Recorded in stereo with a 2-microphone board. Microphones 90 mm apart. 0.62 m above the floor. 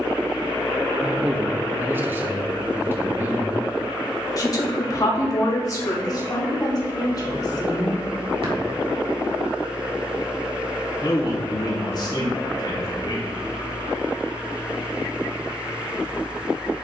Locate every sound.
1.0 s a man speaking: 5° right (ahead or behind), 0.6 m; by 3.6 s 25° right (ahead or behind), 2.5 m
4.4 s a woman speaking: 40° left (ahead or behind), 2.5 m
6.0 s a woman speaking: 45° left (ahead or behind), 2 m
8.4 s tapping: 65° right (ahead or behind), 1.9 m
11.0 s a man speaking: 45° left (ahead or behind), 1.8 m